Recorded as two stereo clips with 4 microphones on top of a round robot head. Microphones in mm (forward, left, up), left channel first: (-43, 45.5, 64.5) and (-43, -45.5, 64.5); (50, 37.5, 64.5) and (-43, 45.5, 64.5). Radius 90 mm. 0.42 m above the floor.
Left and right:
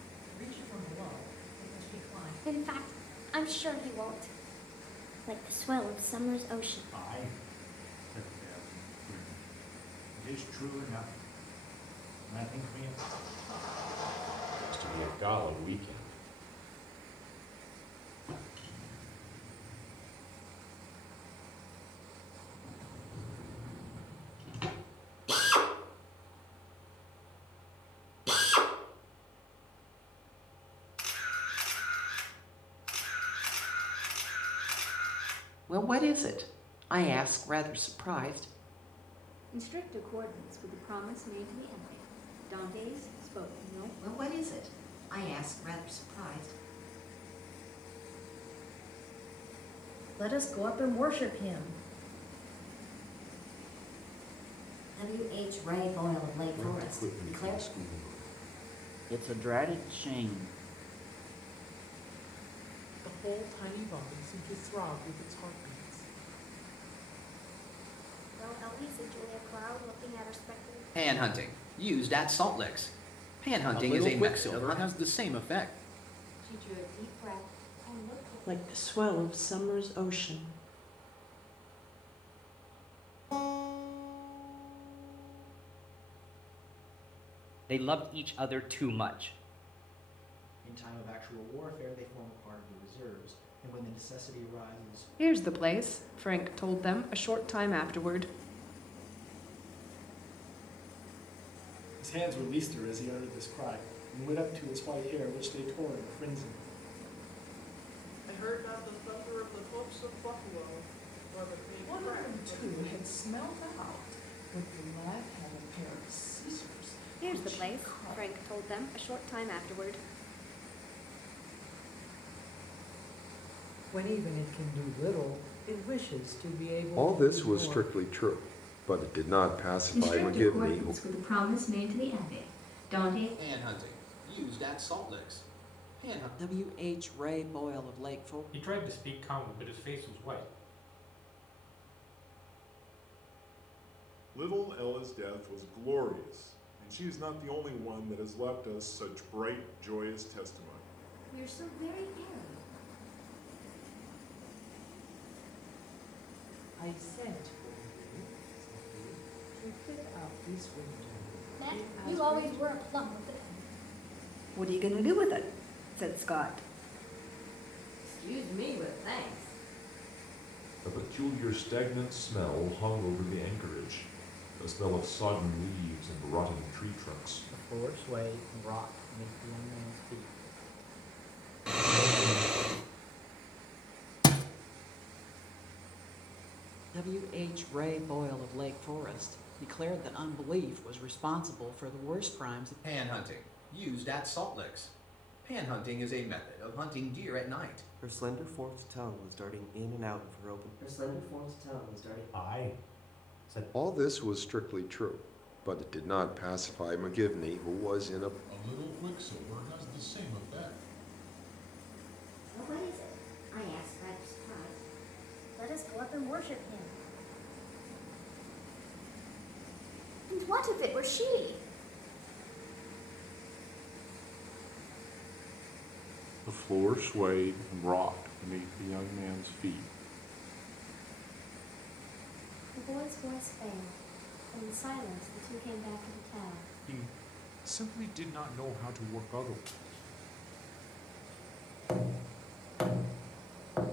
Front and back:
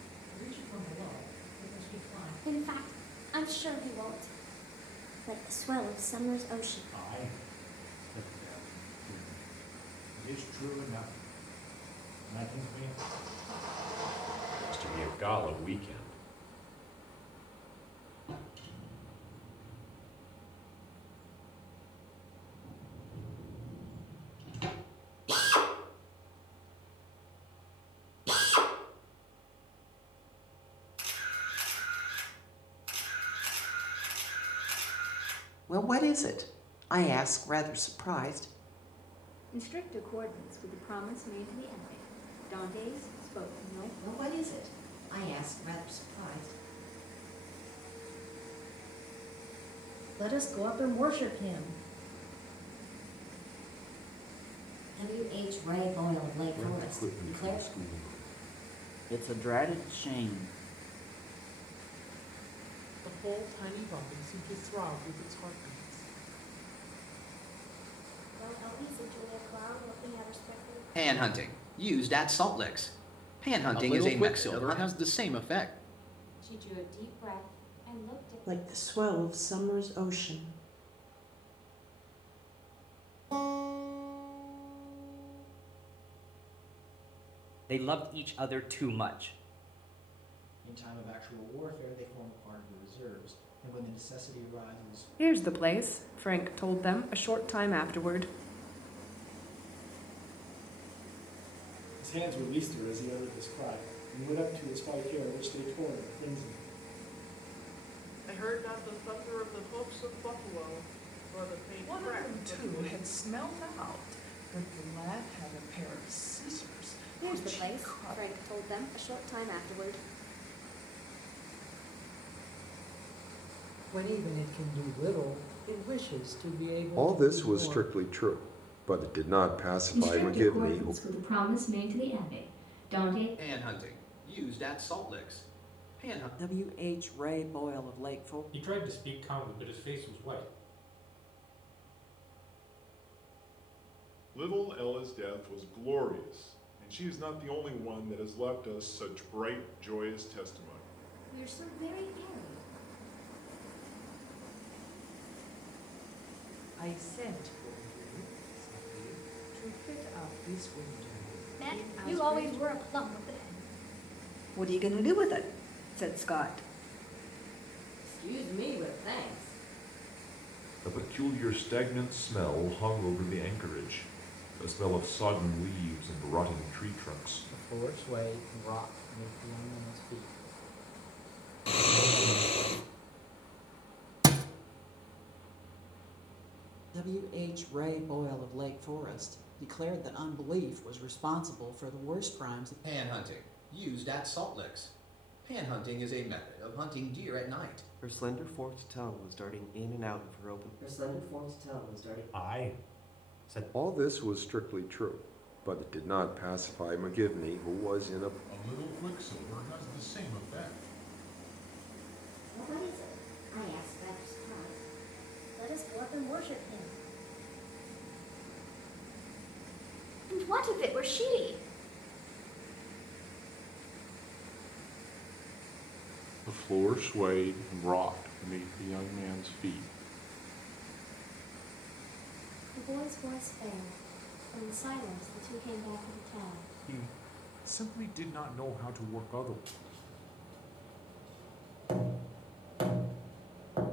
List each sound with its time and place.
0.3 s a man speaking: 170° right, 3.5 m
2.5 s a woman speaking: 170° right, 1.9 m
5.3 s a woman speaking: 155° right, 1.0 m
6.9 s a man speaking: 170° left, 4.5 m
13.0 s sawing: 135° left, 3.5 m
14.6 s a man speaking: 100° right, 1.5 m
18.3 s a drawer: 165° right, 3.5 m
25.3 s a drill: straight behind, 6.5 m
31.0 s a camera shutter: 170° left, 2.5 m
35.7 s a woman speaking: 30° right, 1.0 m
39.5 s a woman speaking: 55° right, 1.2 m
44.0 s a woman speaking: 175° left, 6 m
50.2 s a woman speaking: 160° left, 2.5 m
55.0 s a woman speaking: 155° left, 3.5 m
56.6 s a man speaking: 15° left, 1.1 m
59.1 s a man speaking: 35° right, 0.8 m
63.0 s a woman speaking: 135° left, 1.7 m
68.4 s a woman speaking: 175° right, 2 m
71.0 s a man speaking: 50° left, 1.1 m
73.8 s a man speaking: 55° left, 0.8 m
76.4 s a woman speaking: 30° left, 1.7 m
78.5 s a woman speaking: 160° left, 1.0 m
83.3 s a guitar: 150° left, 3.5 m
87.7 s a man speaking: 150° right, 0.9 m
90.6 s a man speaking: 160° left, 3.5 m
95.2 s a woman speaking: 30° left, 0.9 m
102.0 s a man speaking: straight behind, 3 m
108.3 s a woman speaking: 65° left, 2.5 m
111.8 s a woman speaking: 90° left, 2 m
117.2 s a woman speaking: 155° left, 1.0 m
123.9 s a man speaking: 145° left, 1.6 m
127.0 s a man speaking: 140° left, 0.9 m
129.9 s a woman speaking: 170° left, 5 m
133.4 s a man speaking: 80° right, 1.5 m
136.4 s a woman speaking: 15° left, 0.8 m
138.5 s a man speaking: 160° left, 3.5 m
144.3 s a man speaking: 115° right, 1.5 m
151.3 s a woman speaking: 135° left, 4 m
156.8 s a woman speaking: 95° left, 1.6 m
161.6 s a woman speaking: 85° right, 1.7 m
164.6 s a woman speaking: 60° right, 1.2 m
168.0 s a woman speaking: 150° left, 5.5 m
170.8 s a man speaking: 55° left, 1.4 m
177.5 s a man speaking: 25° right, 1.1 m
181.7 s snoring: 5° right, 0.6 m
184.2 s a thud: 130° left, 0.6 m
186.9 s a woman speaking: 165° right, 1.3 m
192.8 s a man speaking: 155° left, 2.5 m
198.0 s a man speaking: 60° right, 0.9 m
200.8 s a man speaking: 150° left, 5.5 m
202.3 s a man speaking: 80° left, 1.9 m
203.7 s a man speaking: straight behind, 0.8 m
208.5 s a man speaking: 75° right, 1.9 m
212.5 s a woman speaking: 145° left, 4.5 m
215.6 s a woman speaking: 155° left, 2.5 m
220.3 s a woman speaking: 115° right, 1.5 m
226.5 s a man speaking: 125° right, 0.9 m
232.8 s a woman speaking: 160° left, 2.5 m
236.9 s a man speaking: 10° right, 0.8 m
239.7 s tapping: 175° left, 2 m